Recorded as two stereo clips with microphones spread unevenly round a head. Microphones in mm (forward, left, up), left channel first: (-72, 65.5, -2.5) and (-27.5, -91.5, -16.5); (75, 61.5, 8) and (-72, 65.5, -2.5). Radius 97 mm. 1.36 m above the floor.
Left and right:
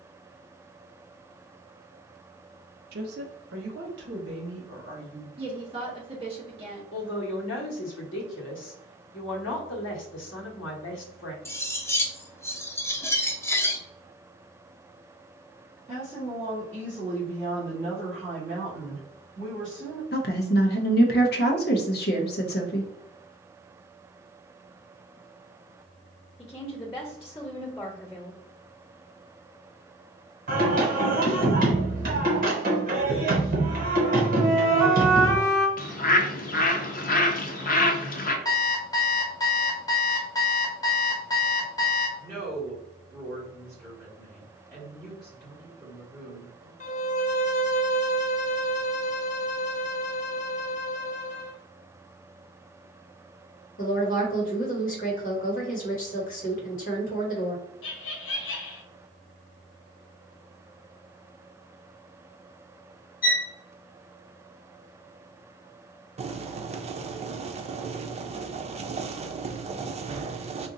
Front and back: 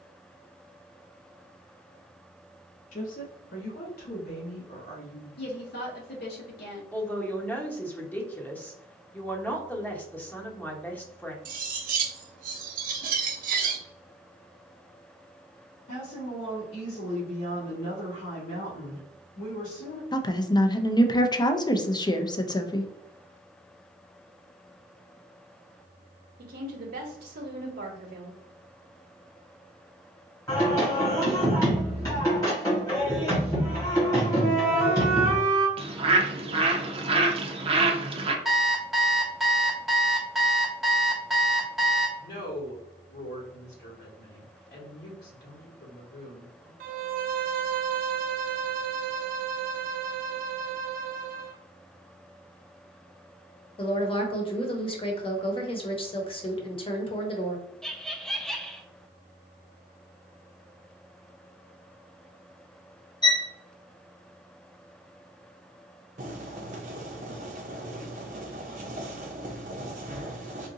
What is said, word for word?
Joseph, are you going to obey me or are you... Yet he thought of the bishop again. Although your nose is ridiculous, you are not the less the son of my best friend. Passing along easily beyond another high mountain, we were soon... Papa has not had a new pair of trousers this year, said Sophie. He came to the best saloon of Barkerville. No, roared Mister Redmayne, and Mewks darted from the room. The Lord of Arkle drew the loose grey cloak over his rich silk suit and turned toward the door.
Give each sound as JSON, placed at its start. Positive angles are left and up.
{"t": 2.9, "sound": "a woman speaking", "azimuth_deg": -40, "distance_m": 0.5}
{"t": 5.4, "sound": "a woman speaking", "azimuth_deg": -15, "distance_m": 1.0}
{"t": 6.9, "sound": "a man speaking", "azimuth_deg": 80, "distance_m": 1.1}
{"t": 11.4, "sound": "cutlery clinking", "azimuth_deg": 175, "distance_m": 0.8}
{"t": 15.9, "sound": "a woman speaking", "azimuth_deg": -20, "distance_m": 1.6}
{"t": 20.1, "sound": "a woman speaking", "azimuth_deg": 65, "distance_m": 0.6}
{"t": 26.4, "sound": "a woman speaking", "azimuth_deg": 180, "distance_m": 0.9}
{"t": 30.5, "sound": "singing", "azimuth_deg": -60, "distance_m": 1.5}
{"t": 34.4, "sound": "a flute", "azimuth_deg": -165, "distance_m": 1.3}
{"t": 35.8, "sound": "a bird", "azimuth_deg": 125, "distance_m": 0.7}
{"t": 38.5, "sound": "an alarm clock", "azimuth_deg": 85, "distance_m": 0.7}
{"t": 42.2, "sound": "a woman speaking", "azimuth_deg": -5, "distance_m": 1.6}
{"t": 46.8, "sound": "a violin", "azimuth_deg": 155, "distance_m": 0.5}
{"t": 53.8, "sound": "a woman speaking", "azimuth_deg": 55, "distance_m": 1.1}
{"t": 57.8, "sound": "laughter", "azimuth_deg": 85, "distance_m": 0.8}
{"t": 63.2, "sound": "a violin", "azimuth_deg": 60, "distance_m": 0.7}
{"t": 66.2, "sound": "boiling", "azimuth_deg": -125, "distance_m": 0.6}